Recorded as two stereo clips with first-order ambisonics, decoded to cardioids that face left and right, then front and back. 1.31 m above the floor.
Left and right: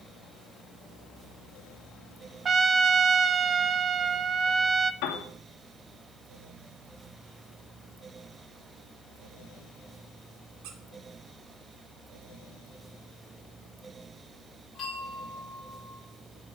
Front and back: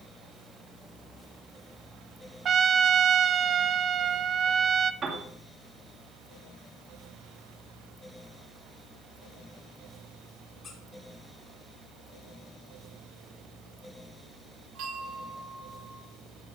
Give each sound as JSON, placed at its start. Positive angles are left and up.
{"t": 2.5, "sound": "a trumpet", "azimuth_deg": -145, "distance_m": 0.6}
{"t": 5.0, "sound": "a piano", "azimuth_deg": 120, "distance_m": 2.5}
{"t": 10.6, "sound": "a squeak", "azimuth_deg": -70, "distance_m": 3.0}
{"t": 14.8, "sound": "a bell", "azimuth_deg": 155, "distance_m": 6.5}